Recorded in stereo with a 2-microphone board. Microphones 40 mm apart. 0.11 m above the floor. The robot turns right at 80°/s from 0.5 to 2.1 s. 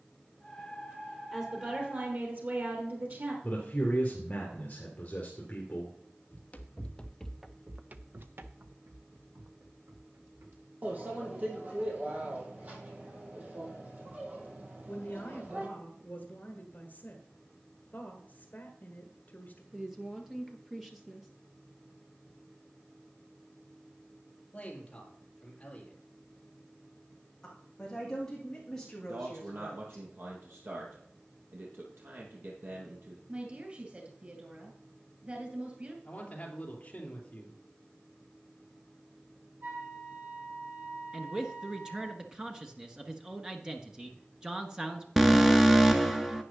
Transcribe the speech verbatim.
As the butterfly made its way out into the channel. But a furious madness had possessed the people. Oh, someone didn't quit. Wow. When the eye of Ra was blinded by Seth, Thoth spat in it to restore his wanton capriciousness. Flame talk from Elliot. Ah, but I don't admit Mister Roche. Dogs were not much inclined to start, and it took time to get them into... My dear, she said to Theodora, that is the most beautiful... I want to have a little chin with you. And with the return of the consciousness of his own identity, John Silence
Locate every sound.
1.3 s a woman speaking: 175° right, 3 m; by 3.3 s 110° right, 3 m
3.4 s a man speaking: 40° left (ahead or behind), 2 m
6.3 s running footsteps: 40° left (ahead or behind), 1.7 m; by 10.6 s 85° right, 3.5 m
10.8 s a microwave: 40° right (ahead or behind), 2.5 m
14.9 s a woman speaking: 40° left (ahead or behind), 1.9 m
19.7 s a woman speaking: 5° right (ahead or behind), 1.8 m
24.5 s a man speaking: 25° left (ahead or behind), 3.5 m
27.4 s a woman speaking: 15° left (ahead or behind), 5.5 m
29.1 s a man speaking: 60° right (ahead or behind), 2.5 m
33.3 s a woman speaking: 35° right (ahead or behind), 2 m
36.0 s a man speaking: 35° left (ahead or behind), 2.5 m
39.6 s a flute: 70° right (ahead or behind), 5 m
41.1 s a man speaking: 15° right (ahead or behind), 1.3 m
45.2 s an alarm: 5° right (ahead or behind), 0.9 m